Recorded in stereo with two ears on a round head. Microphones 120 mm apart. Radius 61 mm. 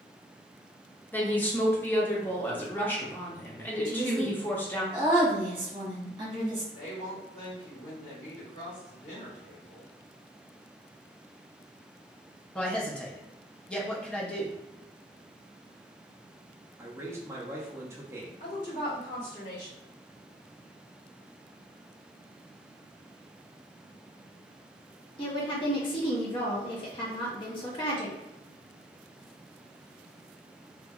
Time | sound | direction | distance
1.1 | a woman speaking | 15° left (ahead or behind) | 0.7 m
3.9 | a woman speaking | 35° right (ahead or behind) | 1.3 m
6.7 | a woman speaking | 55° left (ahead or behind) | 1.9 m
12.6 | a man speaking | 10° left (ahead or behind) | 0.6 m
16.8 | a man speaking | 20° right (ahead or behind) | 0.7 m
18.4 | a woman speaking | 60° left (ahead or behind) | 1.7 m
25.2 | a woman speaking | 35° left (ahead or behind) | 1.0 m